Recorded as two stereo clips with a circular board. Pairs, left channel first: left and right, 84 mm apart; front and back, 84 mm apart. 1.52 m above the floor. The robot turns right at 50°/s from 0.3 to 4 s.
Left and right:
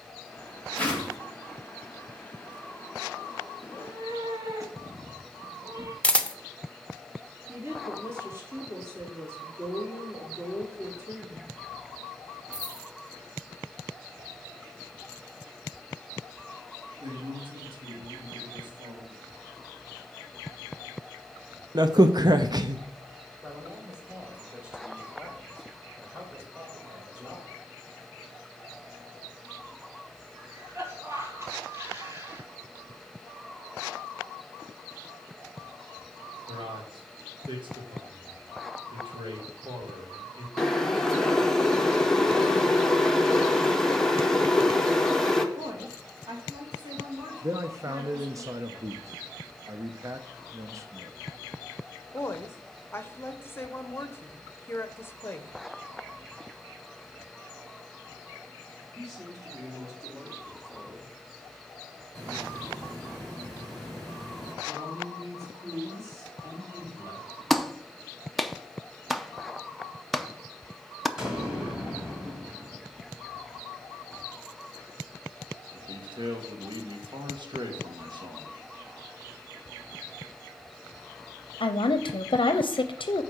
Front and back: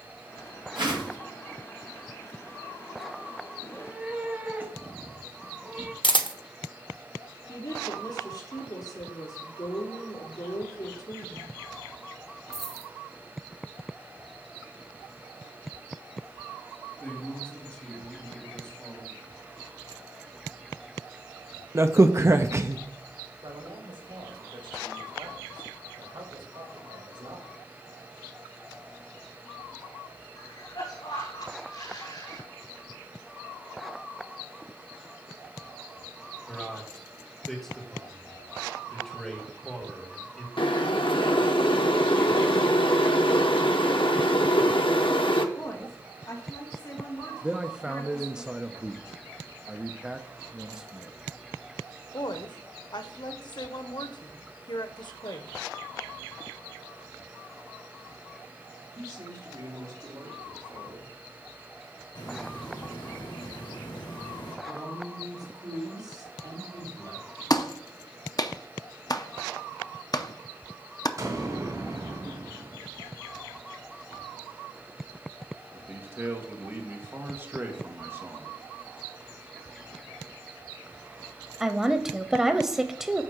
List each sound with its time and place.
0.8 s a whoosh: 160° left, 2 m; by 1.2 s straight behind, 2 m
3.6 s a cat meowing: 140° right, 1.2 m; by 5.9 s 120° right, 1.2 m
6.0 s a camera shutter: 15° left, 0.8 m
7.5 s a woman speaking: 30° right, 3.5 m
12.5 s a dropped coin: 160° right, 1.0 m
17.0 s a man speaking: 75° right, 2.5 m
21.8 s a crack: 125° right, 0.6 m
23.4 s a man speaking: 165° right, 3.5 m
30.4 s a cough: 25° right, 4 m
36.5 s a man speaking: 85° right, 2.5 m
40.6 s boiling: 5° left, 0.8 m
45.5 s a woman speaking: 50° right, 1.6 m
47.4 s a man speaking: 105° right, 0.5 m
52.1 s a woman speaking: 30° left, 0.8 m
59.0 s a man speaking: 140° right, 3.5 m
62.1 s a hiss: straight ahead, 3 m
64.7 s a man speaking: 145° right, 4.5 m
67.5 s a clap: straight ahead, 0.5 m
71.2 s an explosion: 170° right, 1.9 m
75.7 s a man speaking: 115° right, 1.6 m
81.6 s a woman speaking: 100° left, 0.5 m